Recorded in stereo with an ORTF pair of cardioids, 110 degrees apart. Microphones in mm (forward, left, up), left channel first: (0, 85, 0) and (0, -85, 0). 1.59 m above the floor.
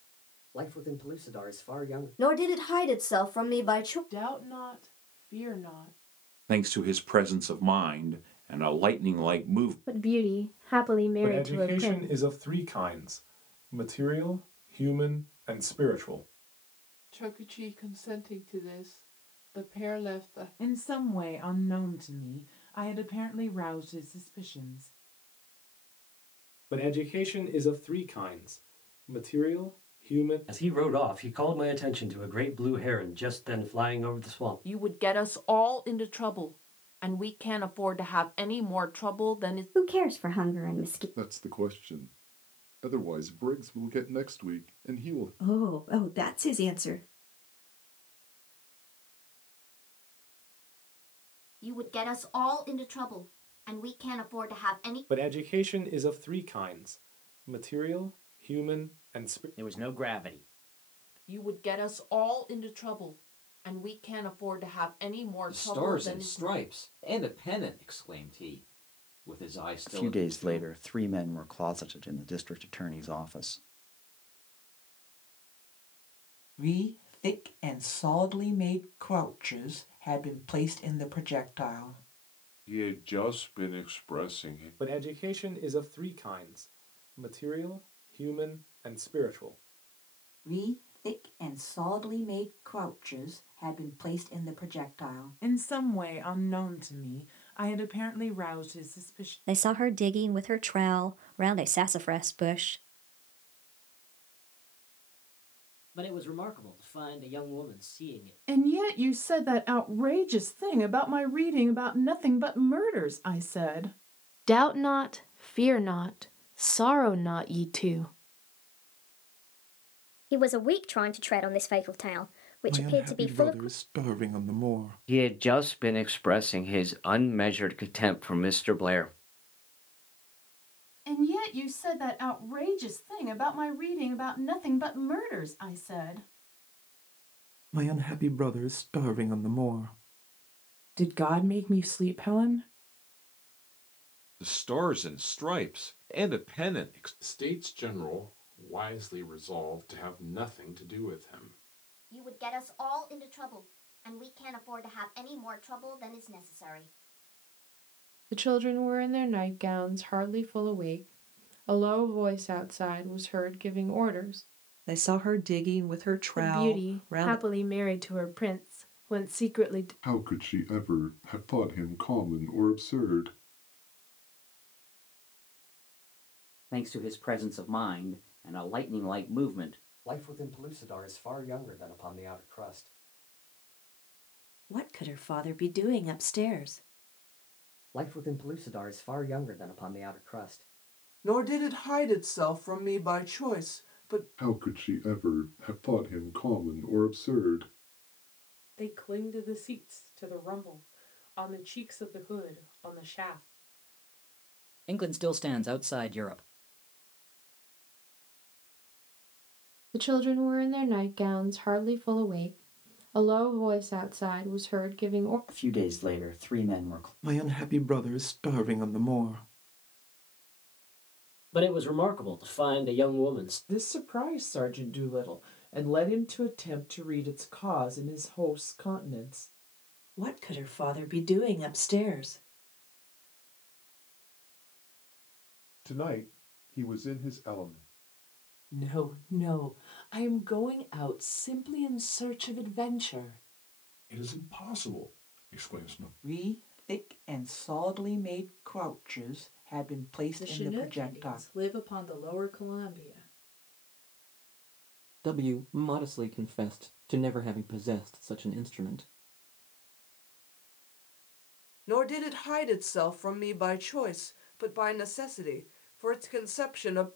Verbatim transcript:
Life within Pellucidar is far young. Nor did it hide itself from me by choice. Doubt not, fear not. Thanks to his presence of mind and a lightning-like move. But beauty, happily married to a prince. Education is of three kinds: material, human, and spiritual. Chokichi consenting to this, the pair left the... In some way unknown to me, I had apparently roused his suspicions. But education is of three kinds: material, human... As he rode off, he called my attention to a great blue heron just then flying over the swamp. You would get us all into trouble, and we can't afford to have any more trouble than is... Who cares for hunger and mosquitoes? That's the question. Otherwise, Briggs will get next week, and he will... Oh, oh, that's his answer. You would get us all into trouble, and we can't afford to have any... But education is of three kinds: material, human, and spiritual. There was no gravity. You would get us all into trouble, and we can't afford to have any more the trouble stars than... and stripes, and a pennant, exclaimed he, with his eyes still... A few days later, three men were closeted in the district attorney's office. Three thick and solidly made crouches had been placed in the projectile. He had just been expressing it. But education is of three kinds: material, human, and spiritual. Three thick and solidly made crouches had been placed in the projectile. In some way unknown to me, I had apparently roused his suspicion. They saw her digging with her trowel round a sassafras bush. But it was remarkable to find a young woman seeing it. And yet you said that outrageous thing about my reading about nothing but murders, I said. Doubt not, fear not, sorrow not, ye two. He was a week trying to tread on this fatal tale, which my appeared to be full of... is starving on the moor. He had just been expressing his unmeasured contempt for Mister Blair. And yet you said that outrageous thing about my reading about nothing but murders, I said. My unhappy brother is starving on the moor. Did God make me sleep, Helen? The stars and stripes, and a pennant. The States General wisely resolved to have nothing to do with him. You would get us all into trouble, and we can't afford to have any more trouble than is necessary. The children were in their nightgowns, hardly full awake. A low voice outside was heard giving orders. They saw her digging with her trowel. The beauty, happily married to her prince, went secretly to... How could she ever have thought him common or absurd? Thanks to his presence of mind and a lightning-like movement, life within Pellucidar is far younger than upon the outer crust. What could her father be doing upstairs? Life within Pellucidar is far younger than upon the outer crust. Nor did it hide itself from me by choice, but... How could she ever have thought him common or absurd? They cling to the seats, to the rumble, on the cheeks of the hood, on the shaft. England still stands outside Europe. The children were in their nightgowns, hardly full awake. A low voice outside was heard giving orders. A few days later, three men were... My unhappy brother is starving on the moor. But it was remarkable to find a young woman's... This surprised Sergeant Doolittle, and led him to attempt to read its cause in his host's countenance. What could her father be doing upstairs? Tonight, he was in his element. No, no, I am going out simply in search of adventure. It is impossible, exclaims Snow. Three thick and solidly made crouches had been placed the in Chinook the projectile. Indians live upon the lower Columbia. W modestly confessed to never having possessed such an instrument. Nor did it hide itself from me by choice, but by necessity, for its conception of...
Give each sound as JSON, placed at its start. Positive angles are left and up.
{"t": 0.5, "sound": "a man speaking", "azimuth_deg": 25, "distance_m": 2.5}
{"t": 2.2, "sound": "a woman speaking", "azimuth_deg": 25, "distance_m": 1.4}
{"t": 4.1, "sound": "a woman speaking", "azimuth_deg": 50, "distance_m": 2.5}
{"t": 6.5, "sound": "a man speaking", "azimuth_deg": -60, "distance_m": 0.8}
{"t": 9.9, "sound": "a woman speaking", "azimuth_deg": 0, "distance_m": 0.6}
{"t": 11.2, "sound": "a man speaking", "azimuth_deg": -20, "distance_m": 1.7}
{"t": 17.1, "sound": "a woman speaking", "azimuth_deg": 35, "distance_m": 2.5}
{"t": 20.6, "sound": "a woman speaking", "azimuth_deg": 20, "distance_m": 1.0}
{"t": 26.7, "sound": "a man speaking", "azimuth_deg": 50, "distance_m": 2.5}
{"t": 30.5, "sound": "a man speaking", "azimuth_deg": -5, "distance_m": 2.0}
{"t": 34.6, "sound": "a woman speaking", "azimuth_deg": 10, "distance_m": 0.8}
{"t": 39.8, "sound": "a woman speaking", "azimuth_deg": -10, "distance_m": 0.8}
{"t": 41.2, "sound": "a man speaking", "azimuth_deg": -45, "distance_m": 0.9}
{"t": 45.4, "sound": "a woman speaking", "azimuth_deg": 60, "distance_m": 1.6}
{"t": 51.6, "sound": "a woman speaking", "azimuth_deg": 10, "distance_m": 3.5}
{"t": 55.1, "sound": "a man speaking", "azimuth_deg": -45, "distance_m": 0.9}
{"t": 59.6, "sound": "a man speaking", "azimuth_deg": -5, "distance_m": 1.0}
{"t": 61.3, "sound": "a woman speaking", "azimuth_deg": 50, "distance_m": 1.5}
{"t": 65.5, "sound": "a man speaking", "azimuth_deg": 25, "distance_m": 1.2}
{"t": 69.9, "sound": "a man speaking", "azimuth_deg": 5, "distance_m": 0.7}
{"t": 76.6, "sound": "a woman speaking", "azimuth_deg": 50, "distance_m": 1.6}
{"t": 82.7, "sound": "a man speaking", "azimuth_deg": 30, "distance_m": 1.0}
{"t": 84.8, "sound": "a man speaking", "azimuth_deg": -20, "distance_m": 0.9}
{"t": 90.5, "sound": "a woman speaking", "azimuth_deg": 20, "distance_m": 2.0}
{"t": 95.4, "sound": "a woman speaking", "azimuth_deg": 15, "distance_m": 1.2}
{"t": 99.5, "sound": "a woman speaking", "azimuth_deg": -50, "distance_m": 0.5}
{"t": 106.0, "sound": "a man speaking", "azimuth_deg": 55, "distance_m": 1.8}
{"t": 108.5, "sound": "a woman speaking", "azimuth_deg": -15, "distance_m": 0.9}
{"t": 114.5, "sound": "a woman speaking", "azimuth_deg": 5, "distance_m": 0.6}
{"t": 120.3, "sound": "a man speaking", "azimuth_deg": 70, "distance_m": 0.5}
{"t": 122.7, "sound": "a man speaking", "azimuth_deg": -60, "distance_m": 0.6}
{"t": 125.1, "sound": "a man speaking", "azimuth_deg": 10, "distance_m": 0.6}
{"t": 131.1, "sound": "a woman speaking", "azimuth_deg": 15, "distance_m": 3.5}
{"t": 137.7, "sound": "a man speaking", "azimuth_deg": -10, "distance_m": 0.6}
{"t": 141.0, "sound": "a woman speaking", "azimuth_deg": -10, "distance_m": 0.9}
{"t": 144.4, "sound": "a man speaking", "azimuth_deg": -5, "distance_m": 0.6}
{"t": 147.2, "sound": "a man speaking", "azimuth_deg": 30, "distance_m": 2.0}
{"t": 152.1, "sound": "a woman speaking", "azimuth_deg": 5, "distance_m": 2.5}
{"t": 158.3, "sound": "a woman speaking", "azimuth_deg": -50, "distance_m": 0.9}
{"t": 164.9, "sound": "a woman speaking", "azimuth_deg": -55, "distance_m": 0.7}
{"t": 166.4, "sound": "a woman speaking", "azimuth_deg": 0, "distance_m": 1.1}
{"t": 170.0, "sound": "a man speaking", "azimuth_deg": 65, "distance_m": 1.3}
{"t": 176.7, "sound": "a man speaking", "azimuth_deg": 15, "distance_m": 0.8}
{"t": 180.1, "sound": "a man speaking", "azimuth_deg": 35, "distance_m": 3.0}
{"t": 184.7, "sound": "a woman speaking", "azimuth_deg": 60, "distance_m": 0.7}
{"t": 187.9, "sound": "a man speaking", "azimuth_deg": 5, "distance_m": 0.9}
{"t": 191.2, "sound": "a woman speaking", "azimuth_deg": 20, "distance_m": 1.7}
{"t": 194.4, "sound": "a man speaking", "azimuth_deg": 50, "distance_m": 2.5}
{"t": 198.8, "sound": "a woman speaking", "azimuth_deg": 45, "distance_m": 3.0}
{"t": 204.9, "sound": "a man speaking", "azimuth_deg": -5, "distance_m": 0.8}
{"t": 209.9, "sound": "a woman speaking", "azimuth_deg": -25, "distance_m": 0.9}
{"t": 215.5, "sound": "a man speaking", "azimuth_deg": 35, "distance_m": 2.5}
{"t": 217.2, "sound": "a man speaking", "azimuth_deg": -5, "distance_m": 1.0}
{"t": 221.5, "sound": "a man speaking", "azimuth_deg": 35, "distance_m": 2.0}
{"t": 223.7, "sound": "a woman speaking", "azimuth_deg": 10, "distance_m": 1.1}
{"t": 230.2, "sound": "a woman speaking", "azimuth_deg": 35, "distance_m": 2.0}
{"t": 235.8, "sound": "a man speaking", "azimuth_deg": 35, "distance_m": 0.8}
{"t": 238.7, "sound": "a woman speaking", "azimuth_deg": 30, "distance_m": 1.5}
{"t": 244.1, "sound": "a man speaking", "azimuth_deg": 40, "distance_m": 2.5}
{"t": 246.2, "sound": "a woman speaking", "azimuth_deg": 5, "distance_m": 1.6}
{"t": 250.4, "sound": "a woman speaking", "azimuth_deg": 45, "distance_m": 2.5}
{"t": 255.2, "sound": "a man speaking", "azimuth_deg": -30, "distance_m": 0.6}
{"t": 261.9, "sound": "a woman speaking", "azimuth_deg": 70, "distance_m": 0.9}